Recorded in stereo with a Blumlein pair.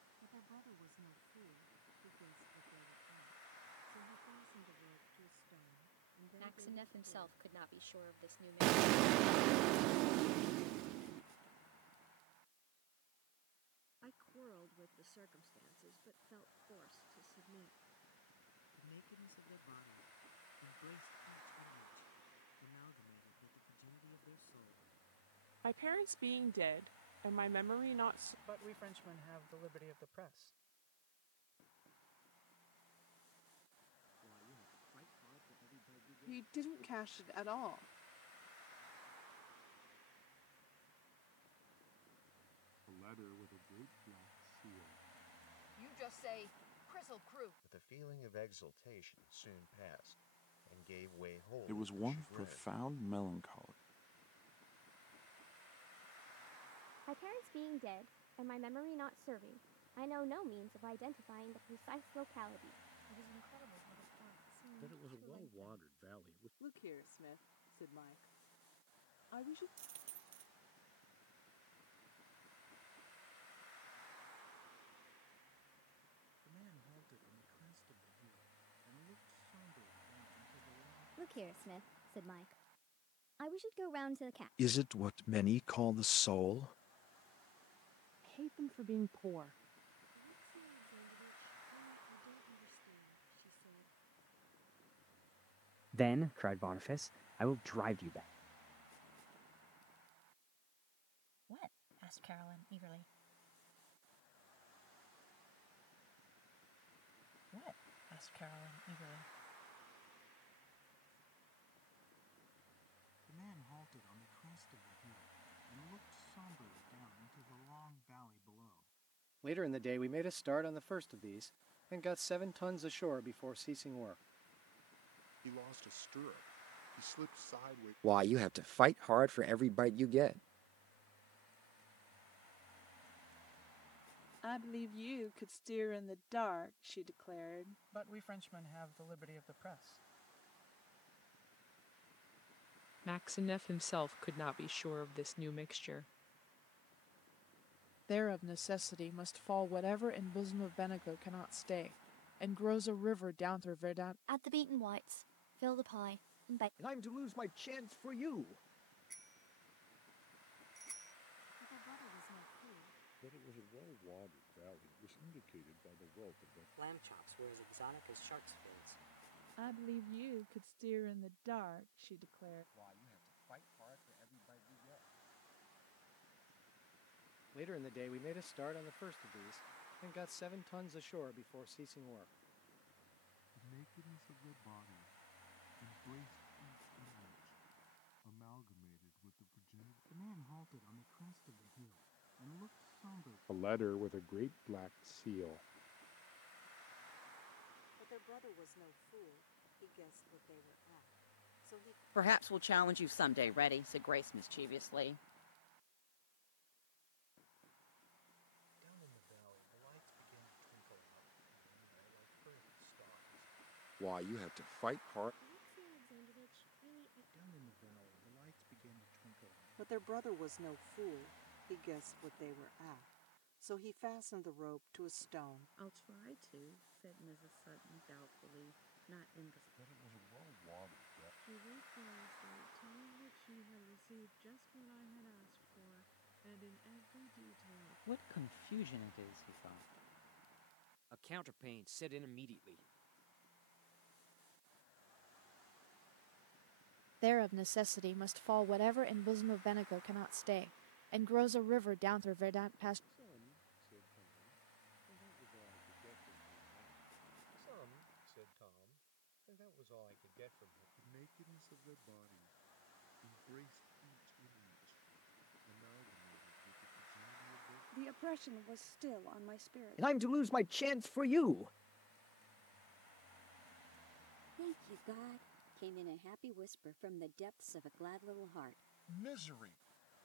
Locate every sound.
0.2 s a woman speaking: 65° right; by 7.4 s 60° right
6.4 s a woman speaking: 65° right
8.6 s an explosion: 40° right
14.0 s a woman speaking: 25° right
18.8 s a man speaking: 70° left
25.6 s a woman speaking: 70° right
28.4 s a man speaking: 35° right
34.2 s a man speaking: 10° left
36.3 s a woman speaking: 35° left
42.9 s a man speaking: 45° right
45.8 s a woman speaking: 40° left
47.6 s a man speaking: 55° left
51.7 s a man speaking: 5° left
57.1 s a woman speaking: 45° right
63.1 s a woman speaking: 50° right
64.8 s a man speaking: 10° right
66.6 s a woman speaking: 65° left
69.8 s a dropped coin: 55° right
76.5 s a man speaking: 40° right
81.2 s a woman speaking: 15° right
84.6 s a man speaking: 30° left
88.2 s a woman speaking: 30° right
90.2 s a woman speaking: 70° right
95.9 s a man speaking: 5° right
101.5 s a woman speaking: 50° right
107.5 s a woman speaking: 15° left
113.3 s a man speaking: 5° left
119.4 s a man speaking: 15° right
125.4 s a man speaking: 60° right
128.0 s a man speaking: 35° right
134.4 s a woman speaking: 5° left
137.9 s a man speaking: 5° right
143.1 s a woman speaking: 15° left
148.1 s a woman speaking: 25° left
154.3 s a woman speaking: 55° right
156.8 s a man speaking: 15° left
159.1 s a bicycle bell: 10° right
161.6 s a woman speaking: 55° left
163.2 s a man speaking: 20° left
166.8 s a man speaking: 70° right
169.6 s a woman speaking: 55° right
172.7 s a man speaking: 30° left
177.5 s a man speaking: 20° left
183.6 s a man speaking: 40° left
190.1 s a man speaking: straight ahead
193.5 s a man speaking: 30° left
198.0 s a woman speaking: 55° left
202.2 s a woman speaking: 65° left
208.8 s a man speaking: 60° right
214.0 s a man speaking: straight ahead
215.4 s a woman speaking: 40° right
217.3 s a man speaking: 30° right
219.8 s a woman speaking: 45° right
225.8 s a woman speaking: 20° right
229.8 s a man speaking: 15° right
231.4 s a woman speaking: 10° right
238.1 s a man speaking: 60° left
241.1 s a man speaking: 40° right
247.2 s a woman speaking: 50° right
253.1 s a man speaking: 10° left
257.6 s a man speaking: 50° right
261.0 s a man speaking: 50° right
267.9 s a woman speaking: 40° right
270.0 s a man speaking: 5° left
274.6 s a woman speaking: 55° right
279.1 s a man speaking: 35° left